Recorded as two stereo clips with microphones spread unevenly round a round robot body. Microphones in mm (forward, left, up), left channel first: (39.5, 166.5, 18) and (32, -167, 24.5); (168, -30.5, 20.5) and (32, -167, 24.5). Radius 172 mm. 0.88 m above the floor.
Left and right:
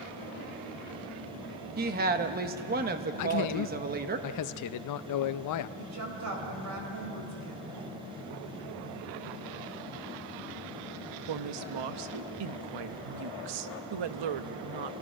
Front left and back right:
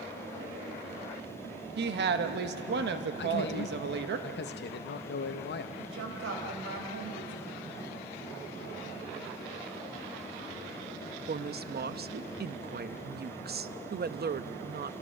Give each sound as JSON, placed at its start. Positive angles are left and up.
{"t": 1.8, "sound": "a woman speaking", "azimuth_deg": -150, "distance_m": 1.0}
{"t": 3.2, "sound": "a man speaking", "azimuth_deg": 60, "distance_m": 0.5}
{"t": 5.8, "sound": "a woman speaking", "azimuth_deg": -135, "distance_m": 4.0}
{"t": 11.3, "sound": "a woman speaking", "azimuth_deg": -95, "distance_m": 0.8}